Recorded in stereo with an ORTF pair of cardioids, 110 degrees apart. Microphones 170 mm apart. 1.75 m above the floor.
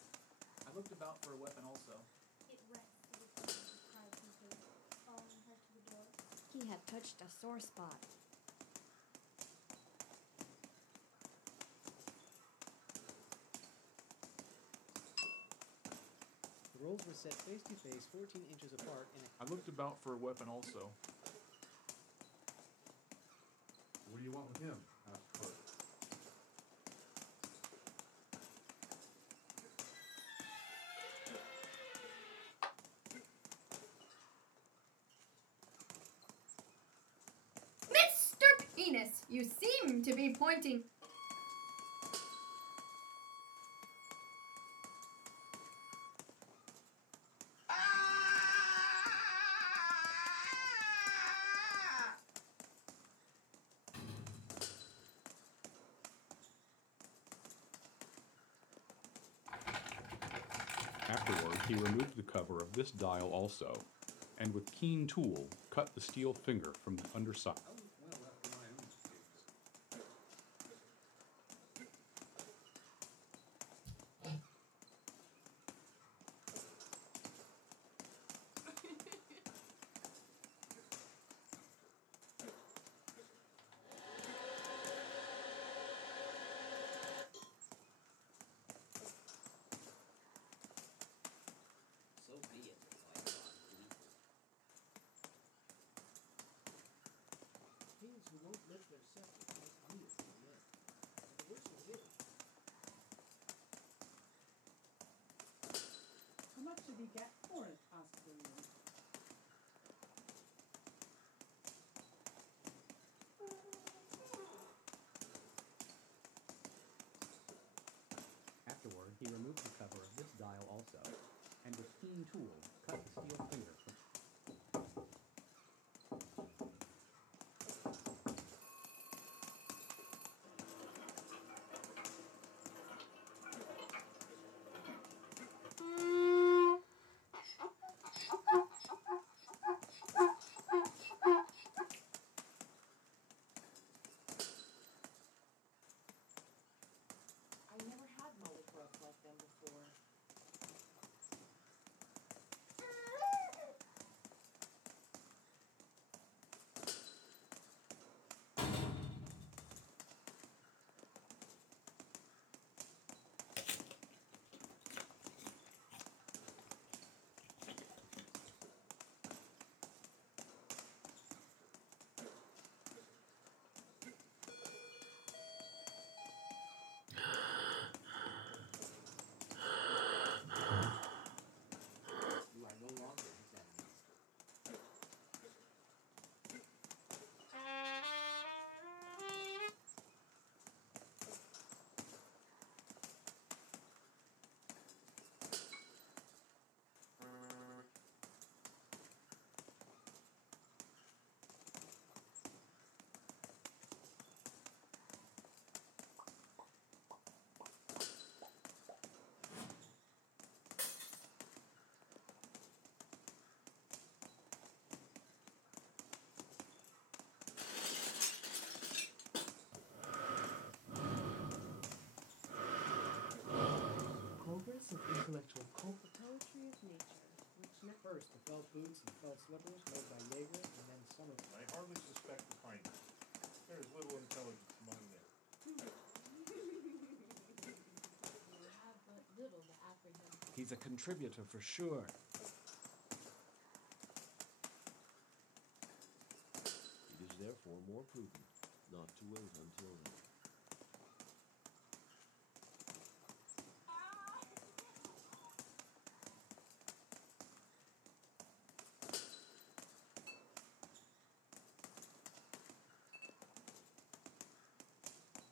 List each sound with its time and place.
0.7 s a man speaking: straight ahead, 2.5 m
2.5 s a woman speaking: 40° left, 3 m
6.5 s a woman speaking: 55° left, 0.7 m
15.2 s a bell: 40° left, 3 m
16.7 s a man speaking: 50° left, 0.7 m
19.4 s a man speaking: straight ahead, 0.7 m
24.1 s a man speaking: 20° left, 1.5 m
29.8 s a squeak: 45° left, 2.0 m
32.6 s a clap: 65° left, 1.2 m
37.9 s a shout: 60° right, 0.7 m
41.0 s a violin: 15° left, 3 m
47.7 s a scream: 50° left, 2.5 m
53.9 s a door slam: 40° left, 4 m
59.5 s crumpling: 5° left, 4 m
61.1 s a man speaking: 45° left, 0.6 m
67.6 s a man speaking: 5° left, 3.5 m
73.8 s hammering: 30° right, 1.9 m
78.7 s laughter: 10° right, 1.1 m
83.6 s a hair dryer: 35° left, 1.3 m
87.3 s a cowbell: 40° left, 1.5 m
92.2 s a man speaking: 45° left, 3.5 m
98.0 s a man speaking: 45° left, 3 m
106.5 s a woman speaking: 35° left, 3 m
113.4 s a squeak: 15° left, 4 m
118.7 s a man speaking: 65° right, 0.5 m
122.9 s knocking: 15° left, 2.5 m
128.6 s a phone ringing: 5° right, 1.9 m
130.4 s dishes clattering: 50° left, 2.5 m
135.8 s a shout: 30° left, 0.6 m
141.9 s a finger snap: straight ahead, 1.7 m
147.7 s a woman speaking: 10° left, 3.5 m
152.8 s a baby crying: 20° left, 2.5 m
158.6 s a door slam: 35° left, 2 m
163.6 s chewing: 45° left, 1.0 m
174.5 s a doorbell: 25° left, 1.2 m
177.1 s breathing: 70° right, 0.8 m
182.5 s a man speaking: 40° left, 3.5 m
187.5 s a trumpet: 40° left, 3.5 m
195.7 s a piano: 5° left, 2.5 m
197.2 s typing on a keyboard: 25° right, 1.3 m
206.2 s a pop: 50° right, 1.2 m
209.4 s a whoosh: 15° left, 1.5 m
210.8 s breaking glass: 15° left, 3 m
217.6 s dishes clattering: 55° left, 2.5 m
219.7 s breathing: 50° right, 1.3 m
224.2 s a woman speaking: 10° right, 1.2 m
226.0 s a woman speaking: 70° left, 0.8 m
228.0 s a man speaking: 50° left, 1.1 m
231.5 s a man speaking: straight ahead, 3 m
235.7 s laughter: 45° left, 1.6 m
238.4 s a woman speaking: 40° left, 4 m
240.6 s a man speaking: 5° right, 0.7 m
247.1 s a man speaking: 45° left, 0.6 m
253.9 s laughter: 40° left, 3.5 m
260.3 s a clink: 30° right, 2 m